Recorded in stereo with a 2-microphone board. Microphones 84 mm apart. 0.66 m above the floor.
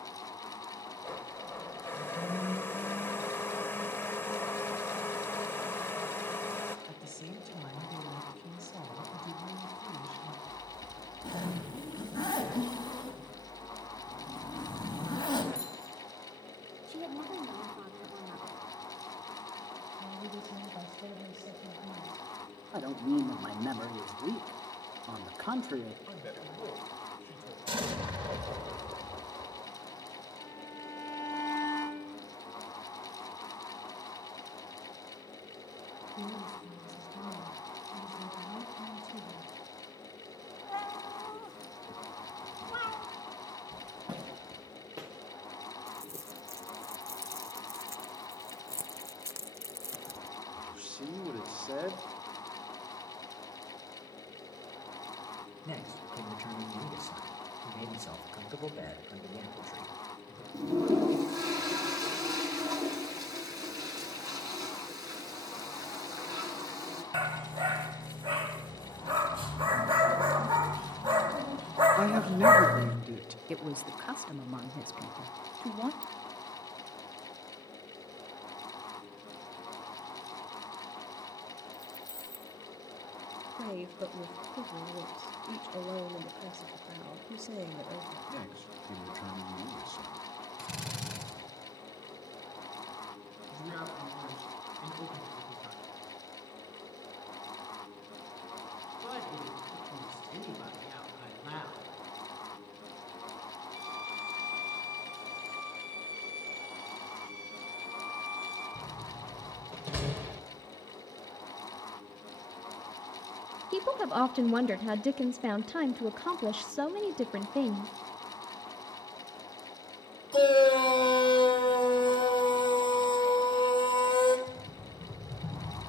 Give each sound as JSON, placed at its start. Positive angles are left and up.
{"t": 1.0, "sound": "a blender", "side_deg": 25, "distance_m": 2.0}
{"t": 6.9, "sound": "a woman speaking", "side_deg": 5, "distance_m": 4.0}
{"t": 10.5, "sound": "a zipper", "side_deg": 55, "distance_m": 5.0}
{"t": 15.6, "sound": "a bicycle bell", "side_deg": -85, "distance_m": 3.5}
{"t": 16.9, "sound": "a woman speaking", "side_deg": -45, "distance_m": 1.9}
{"t": 20.0, "sound": "a woman speaking", "side_deg": -50, "distance_m": 2.5}
{"t": 22.7, "sound": "a man speaking", "side_deg": -45, "distance_m": 1.0}
{"t": 26.1, "sound": "a man speaking", "side_deg": 25, "distance_m": 3.0}
{"t": 27.7, "sound": "an explosion", "side_deg": -75, "distance_m": 1.4}
{"t": 30.4, "sound": "a violin", "side_deg": 30, "distance_m": 4.0}
{"t": 36.2, "sound": "a woman speaking", "side_deg": 40, "distance_m": 4.5}
{"t": 40.7, "sound": "a cat meowing", "side_deg": 50, "distance_m": 1.0}
{"t": 43.7, "sound": "footsteps", "side_deg": -60, "distance_m": 3.0}
{"t": 45.9, "sound": "crumpling", "side_deg": -35, "distance_m": 0.9}
{"t": 50.5, "sound": "a man speaking", "side_deg": -15, "distance_m": 1.2}
{"t": 55.6, "sound": "a man speaking", "side_deg": 35, "distance_m": 3.0}
{"t": 60.5, "sound": "a toilet flushing", "side_deg": -45, "distance_m": 3.0}
{"t": 67.1, "sound": "a dog barking", "side_deg": -85, "distance_m": 1.7}
{"t": 72.0, "sound": "a woman speaking", "side_deg": -15, "distance_m": 1.3}
{"t": 73.5, "sound": "a woman speaking", "side_deg": -15, "distance_m": 0.8}
{"t": 76.0, "sound": "a ringtone", "side_deg": -60, "distance_m": 0.6}
{"t": 81.7, "sound": "keys jangling", "side_deg": -80, "distance_m": 6.5}
{"t": 83.6, "sound": "a woman speaking", "side_deg": -30, "distance_m": 1.1}
{"t": 88.3, "sound": "a man speaking", "side_deg": 50, "distance_m": 1.5}
{"t": 90.6, "sound": "a drill", "side_deg": -5, "distance_m": 3.0}
{"t": 93.5, "sound": "a man speaking", "side_deg": -40, "distance_m": 5.0}
{"t": 99.0, "sound": "a woman speaking", "side_deg": 10, "distance_m": 7.5}
{"t": 103.7, "sound": "a violin", "side_deg": -50, "distance_m": 9.5}
{"t": 108.8, "sound": "a door slam", "side_deg": -25, "distance_m": 2.0}
{"t": 113.7, "sound": "a woman speaking", "side_deg": -10, "distance_m": 0.6}
{"t": 120.3, "sound": "a shout", "side_deg": 70, "distance_m": 4.5}
{"t": 124.5, "sound": "a rattle", "side_deg": 5, "distance_m": 8.0}